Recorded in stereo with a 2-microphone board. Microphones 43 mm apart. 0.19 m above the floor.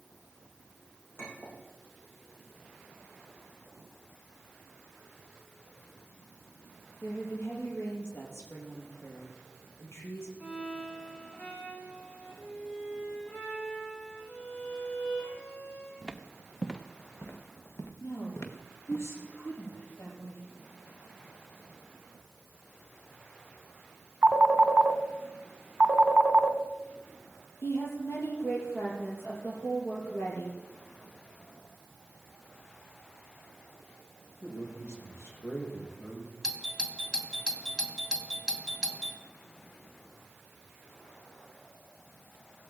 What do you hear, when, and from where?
1.2 s a clink: 65° left (ahead or behind), 8 m
7.0 s a woman speaking: 75° left (ahead or behind), 5.5 m
10.4 s a violin: 35° left (ahead or behind), 4.5 m
16.0 s footsteps: 10° right (ahead or behind), 1.6 m; by 19.0 s 75° left (ahead or behind), 2.5 m
18.0 s a woman speaking: 75° left (ahead or behind), 6 m
24.2 s a phone ringing: 30° right (ahead or behind), 1.1 m
27.6 s a woman speaking: 65° left (ahead or behind), 5 m
34.4 s a man speaking: 65° left (ahead or behind), 7 m
36.4 s a doorbell: 15° left (ahead or behind), 1.4 m